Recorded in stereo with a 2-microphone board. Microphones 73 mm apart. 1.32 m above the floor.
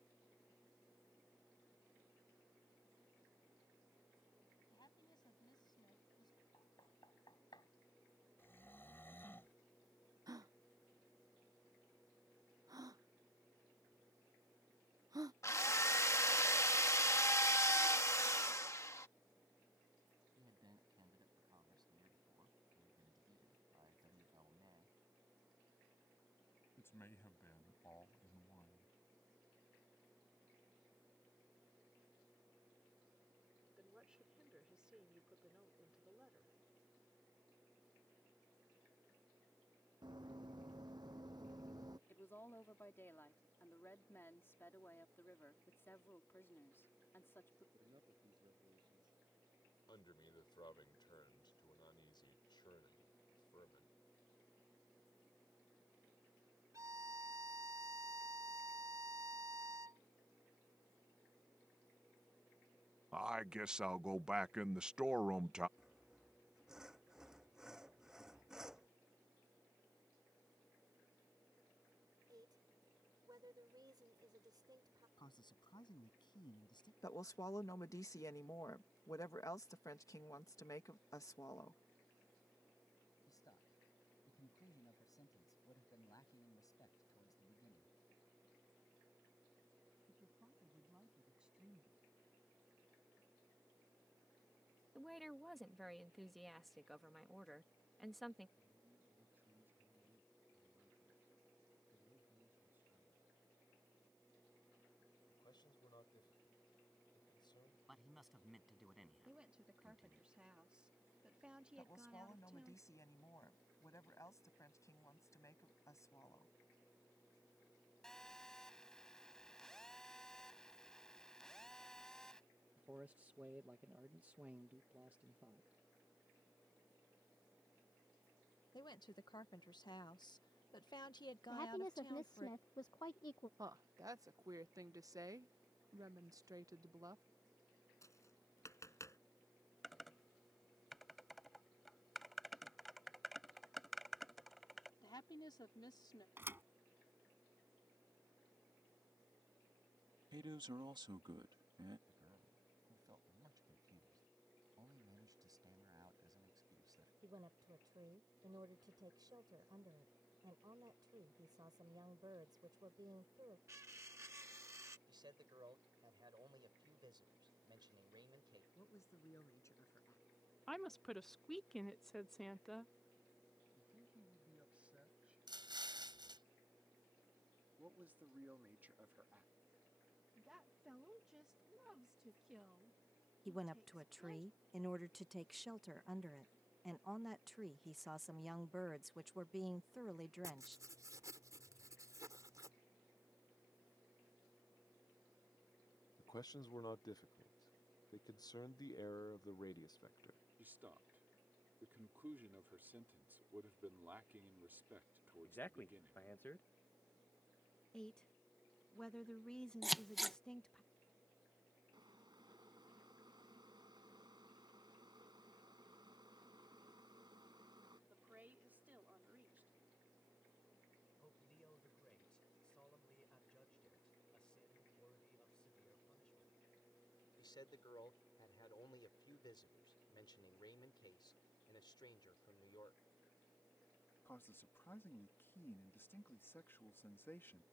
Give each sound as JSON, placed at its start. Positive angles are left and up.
{"t": 4.7, "sound": "a woman speaking", "side_deg": 70}
{"t": 6.5, "sound": "knocking", "side_deg": 70}
{"t": 8.4, "sound": "snoring", "side_deg": 30}
{"t": 10.3, "sound": "a gasp", "side_deg": -55}
{"t": 15.4, "sound": "a drill", "side_deg": 45}
{"t": 20.4, "sound": "a man speaking", "side_deg": -70}
{"t": 26.8, "sound": "a man speaking", "side_deg": 30}
{"t": 33.8, "sound": "a woman speaking", "side_deg": -10}
{"t": 40.0, "sound": "running footsteps", "side_deg": -75}
{"t": 42.1, "sound": "a woman speaking", "side_deg": 30}
{"t": 47.7, "sound": "a man speaking", "side_deg": -75}
{"t": 49.9, "sound": "a man speaking", "side_deg": 80}
{"t": 56.7, "sound": "a violin", "side_deg": -55}
{"t": 63.1, "sound": "a man speaking", "side_deg": -10}
{"t": 65.8, "sound": "sawing", "side_deg": -5}
{"t": 72.3, "sound": "a woman speaking", "side_deg": -60}
{"t": 75.2, "sound": "a man speaking", "side_deg": 80}
{"t": 77.0, "sound": "a woman speaking", "side_deg": 50}
{"t": 83.3, "sound": "a man speaking", "side_deg": 50}
{"t": 90.1, "sound": "a woman speaking", "side_deg": -10}
{"t": 95.0, "sound": "a woman speaking", "side_deg": 0}
{"t": 98.6, "sound": "a man speaking", "side_deg": -25}
{"t": 105.3, "sound": "a man speaking", "side_deg": 80}
{"t": 107.9, "sound": "a man speaking", "side_deg": -5}
{"t": 109.2, "sound": "a woman speaking", "side_deg": -15}
{"t": 111.8, "sound": "a woman speaking", "side_deg": 45}
{"t": 118.0, "sound": "a phone buzzing", "side_deg": 5}
{"t": 122.8, "sound": "a man speaking", "side_deg": -25}
{"t": 128.7, "sound": "a woman speaking", "side_deg": 70}
{"t": 131.5, "sound": "a woman speaking", "side_deg": 60}
{"t": 133.6, "sound": "a woman speaking", "side_deg": -50}
{"t": 138.0, "sound": "tapping", "side_deg": 40}
{"t": 139.8, "sound": "typing on a keyboard", "side_deg": 5}
{"t": 145.0, "sound": "a woman speaking", "side_deg": 70}
{"t": 146.4, "sound": "a thud", "side_deg": -35}
{"t": 150.3, "sound": "a man speaking", "side_deg": -80}
{"t": 152.1, "sound": "a man speaking", "side_deg": -60}
{"t": 157.2, "sound": "a woman speaking", "side_deg": -65}
{"t": 163.7, "sound": "cutlery clinking", "side_deg": -40}
{"t": 165.1, "sound": "a man speaking", "side_deg": -80}
{"t": 168.8, "sound": "a man speaking", "side_deg": 40}
{"t": 170.7, "sound": "a woman speaking", "side_deg": 5}
{"t": 173.7, "sound": "a man speaking", "side_deg": -15}
{"t": 175.5, "sound": "an explosion", "side_deg": -75}
{"t": 177.8, "sound": "a man speaking", "side_deg": -20}
{"t": 180.3, "sound": "a woman speaking", "side_deg": -10}
{"t": 183.4, "sound": "a woman speaking", "side_deg": 0}
{"t": 190.4, "sound": "writing", "side_deg": -50}
{"t": 196.2, "sound": "a man speaking", "side_deg": 60}
{"t": 200.6, "sound": "a man speaking", "side_deg": -25}
{"t": 205.4, "sound": "a man speaking", "side_deg": 30}
{"t": 207.9, "sound": "a woman speaking", "side_deg": 10}
{"t": 209.8, "sound": "scissors", "side_deg": 0}
{"t": 211.9, "sound": "boiling", "side_deg": -75}
{"t": 218.1, "sound": "a woman speaking", "side_deg": -25}
{"t": 221.2, "sound": "a man speaking", "side_deg": 15}
{"t": 227.4, "sound": "a man speaking", "side_deg": 75}
{"t": 234.2, "sound": "a man speaking", "side_deg": 30}